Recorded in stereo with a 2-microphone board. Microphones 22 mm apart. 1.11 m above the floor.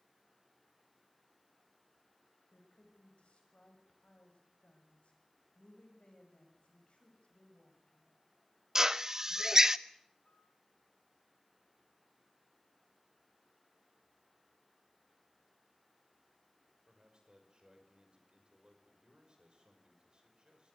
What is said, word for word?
There could be described piles of guns, moving bayonets, and troops in war. Perhaps that gigantic intellectual virus has something to suggest.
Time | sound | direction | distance
2.5 | a woman speaking | 60° left (ahead or behind) | 6.5 m
8.8 | a drill | 20° right (ahead or behind) | 0.6 m
10.2 | a piano | 55° left (ahead or behind) | 2.5 m
16.9 | a man speaking | 40° right (ahead or behind) | 5.5 m